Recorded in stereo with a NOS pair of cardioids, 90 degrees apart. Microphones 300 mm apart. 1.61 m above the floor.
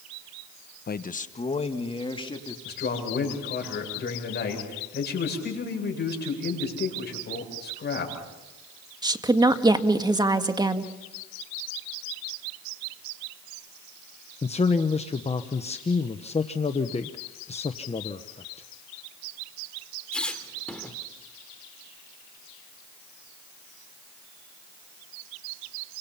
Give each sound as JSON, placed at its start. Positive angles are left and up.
{"t": 0.9, "sound": "a man speaking", "azimuth_deg": 35, "distance_m": 1.2}
{"t": 2.6, "sound": "a man speaking", "azimuth_deg": 35, "distance_m": 8.0}
{"t": 9.0, "sound": "a woman speaking", "azimuth_deg": -15, "distance_m": 2.0}
{"t": 14.4, "sound": "a man speaking", "azimuth_deg": 20, "distance_m": 1.2}
{"t": 20.1, "sound": "a squeak", "azimuth_deg": 5, "distance_m": 3.5}